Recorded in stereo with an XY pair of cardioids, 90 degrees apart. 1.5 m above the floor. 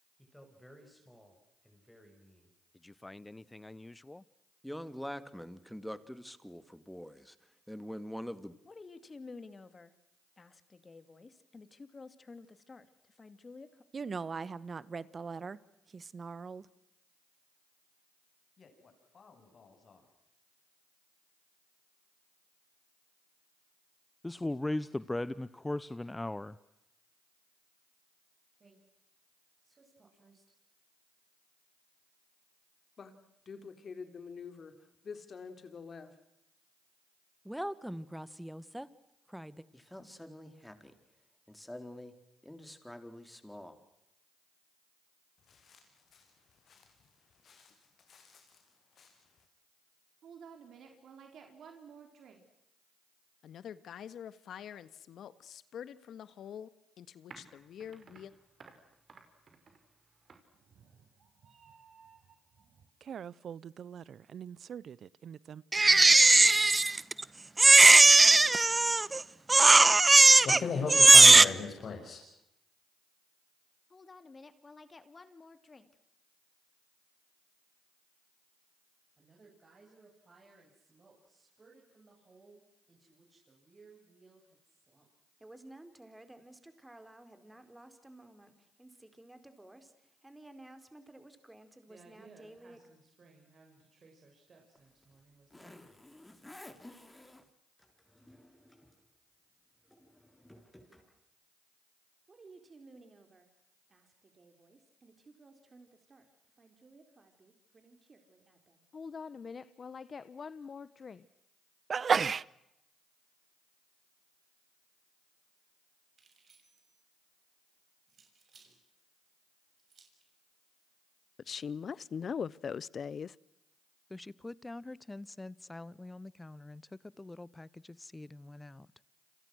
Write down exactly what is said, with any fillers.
He felt very small and very mean. Did you find anything unusual? Young Lackman conducted a school for boys, and when one of the... What are you two mooning over? Asked a gay voice, and the two girls turned with a start to find Julia... Co- you know I have not read the letter, he snarled. Yet what flower balls are. This will raise the bread in the course of an hour. Wait, Swiss spot first. Buck duplicated the maneuver, this time to the left. Welcome, Graciosa, cried the... He felt suddenly happy, and suddenly indescribably small. Hold on a minute while I get one more drink. Another geyser of fire and smoke spurted from the hole into which the rear wheel... Kara folded the letter and inserted it in its empty... What can they hope to find there in this place? Hold on a minute while I get one more drink. Another geyser of fire and smoke spurted from the hole into which the rear wheel had slumped. It was known to her that Mister Carlyle had not lost a moment in seeking a divorce, and the announcement that it was granted was the now daily... The idea of passing spring having to trace our steps next morning was... What are you two mooning over? Asked a gay voice, and the two girls turned with a start to find Julia Crosby grinning cheerfully at them. Hold on a minute while I get one more drink. But she must know of those days. So she put down her ten cents silently on the counter and took up the little package of seed and went out.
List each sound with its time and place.
0.2 s a man speaking: 5° left, 6.5 m
2.7 s a man speaking: 15° left, 1.1 m
4.6 s a man speaking: straight ahead, 2 m
8.7 s a woman speaking: 30° left, 3 m
13.9 s a woman speaking: 35° right, 1.4 m
18.6 s a man speaking: 45° left, 9 m
24.2 s a man speaking: 15° left, 0.8 m
28.6 s a woman speaking: 35° right, 9 m
33.0 s a woman speaking: 45° left, 4 m
37.5 s a woman speaking: 5° right, 1.7 m
39.7 s a man speaking: 5° left, 4.5 m
45.4 s footsteps: 60° left, 6 m
50.2 s a woman speaking: 70° right, 4.5 m
53.4 s a woman speaking: 70° left, 1.6 m
57.3 s typing on a keyboard: 45° right, 6 m
60.5 s a cat meowing: 60° right, 5 m
63.0 s a woman speaking: 60° right, 0.8 m
65.7 s a baby crying: 20° right, 0.9 m
70.5 s a man speaking: 55° left, 7 m
73.9 s a woman speaking: 30° left, 2.5 m
79.2 s a woman speaking: 30° right, 10 m
85.4 s a woman speaking: 10° right, 4.5 m
91.9 s a woman speaking: 45° right, 7 m
94.8 s a zipper: 15° left, 3 m
97.8 s a drawer: 5° left, 7.5 m
102.3 s a woman speaking: 35° right, 4 m
108.9 s a woman speaking: 40° left, 1.1 m
111.9 s a sneeze: 45° right, 0.9 m
116.2 s keys jangling: 50° right, 7 m
121.4 s a woman speaking: 50° left, 0.8 m
124.1 s a woman speaking: 15° left, 0.9 m